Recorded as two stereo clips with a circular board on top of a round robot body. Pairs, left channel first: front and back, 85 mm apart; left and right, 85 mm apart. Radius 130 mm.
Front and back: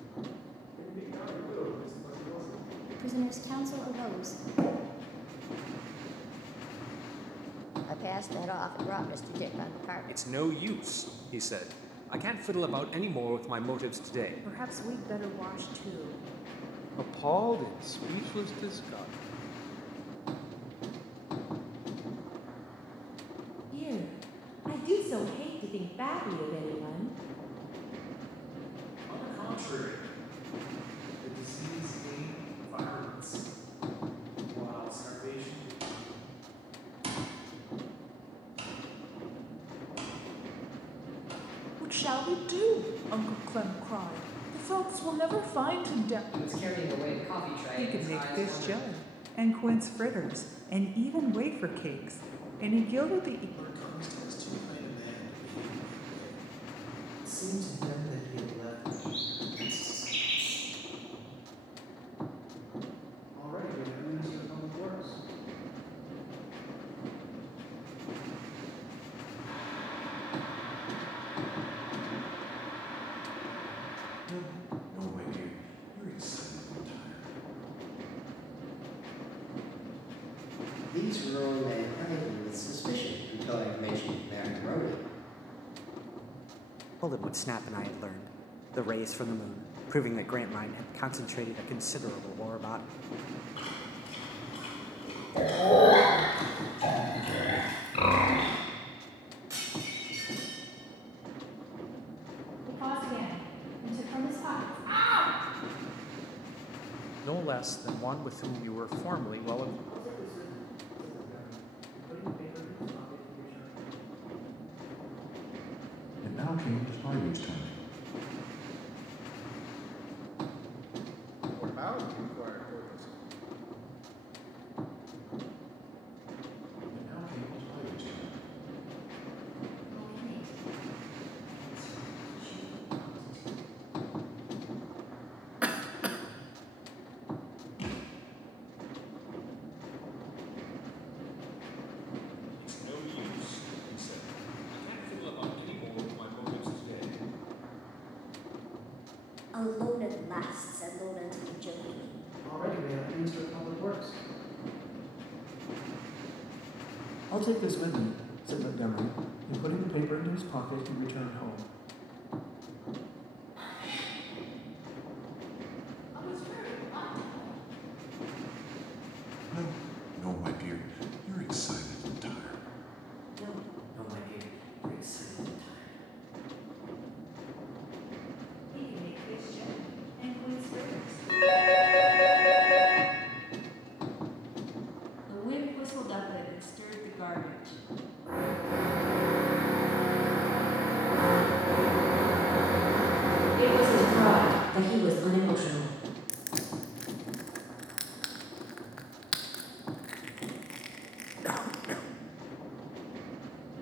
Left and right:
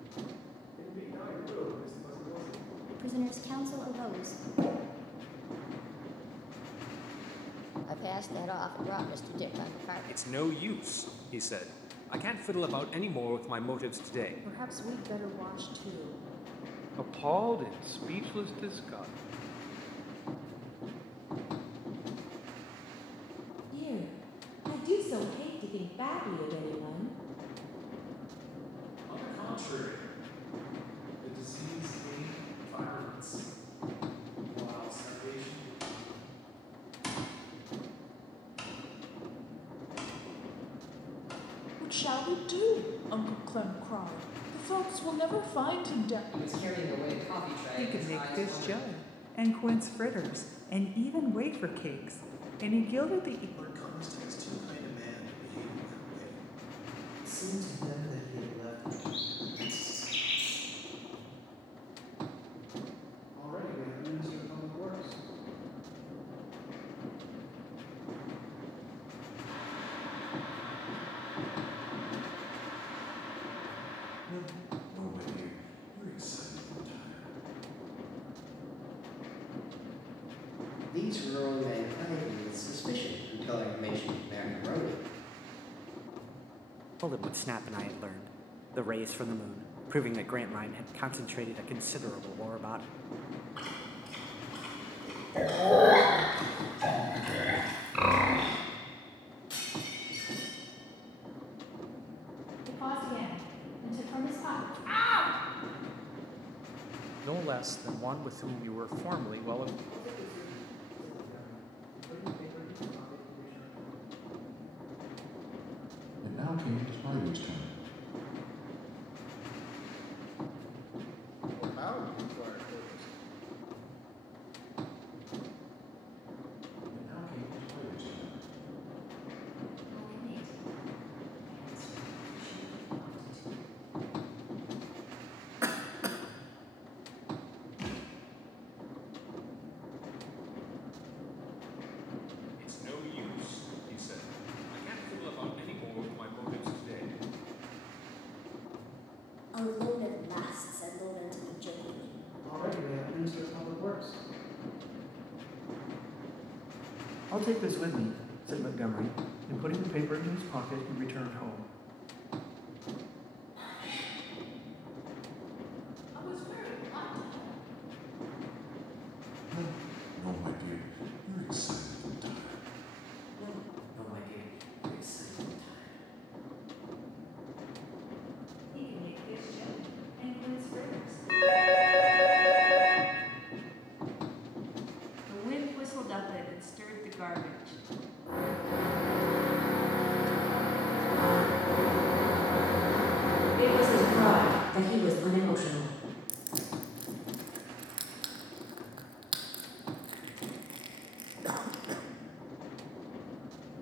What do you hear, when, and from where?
0.8 s a man speaking: 55° left, 4 m
2.9 s a woman speaking: 145° right, 1.1 m
4.6 s tapping: 100° right, 1.6 m
7.9 s a woman speaking: 55° left, 0.6 m
10.1 s a man speaking: 140° left, 0.5 m
14.4 s a woman speaking: 120° right, 0.7 m
17.0 s a man speaking: 20° right, 0.6 m
23.7 s a woman speaking: 70° left, 0.9 m
29.1 s a man speaking: 110° left, 3 m
35.8 s an alarm clock: straight behind, 1.1 m
41.8 s a woman speaking: 115° left, 0.9 m
46.3 s a man speaking: 75° left, 3 m
47.8 s a woman speaking: 135° left, 0.9 m
53.6 s a man speaking: 35° left, 1.6 m
57.2 s a man speaking: 135° right, 2.5 m
58.9 s a bird: 75° left, 2.5 m
63.4 s a man speaking: 55° left, 2.0 m
69.5 s boiling: 80° left, 1.6 m
74.3 s a man speaking: 100° left, 3 m
80.9 s a man speaking: 50° left, 2 m
87.0 s a man speaking: 35° right, 0.5 m
93.6 s chewing: straight ahead, 0.9 m
99.5 s dishes clattering: 125° left, 3 m
102.7 s a woman speaking: 140° left, 1.6 m
104.9 s a shout: 170° left, 1.5 m
107.2 s a man speaking: 45° right, 0.5 m
109.9 s a man speaking: 85° left, 3 m
116.2 s a man speaking: 65° right, 1.0 m
121.6 s a man speaking: 125° left, 1.1 m
126.9 s a man speaking: 145° right, 3.5 m
129.9 s a woman speaking: 75° left, 4 m
135.6 s a cough: 115° right, 0.8 m
137.8 s a thud: 10° left, 1.5 m
142.6 s a man speaking: 20° left, 1.4 m
149.5 s a woman speaking: 100° left, 1.5 m
152.4 s a man speaking: 85° left, 3.5 m
157.3 s a man speaking: 15° right, 1.1 m
163.6 s a cat meowing: 100° left, 2 m
166.1 s a woman speaking: 60° left, 2.5 m
169.5 s a man speaking: 95° right, 1.4 m
173.4 s a man speaking: 110° left, 3.5 m
178.7 s a woman speaking: 75° left, 4.5 m
181.3 s a phone ringing: 40° left, 1.4 m
185.3 s a woman speaking: straight ahead, 1.3 m
188.3 s a drill: 120° left, 1.9 m
193.6 s a woman speaking: 145° left, 3 m
196.3 s crushing: 80° right, 0.6 m
201.4 s a cough: 65° right, 0.6 m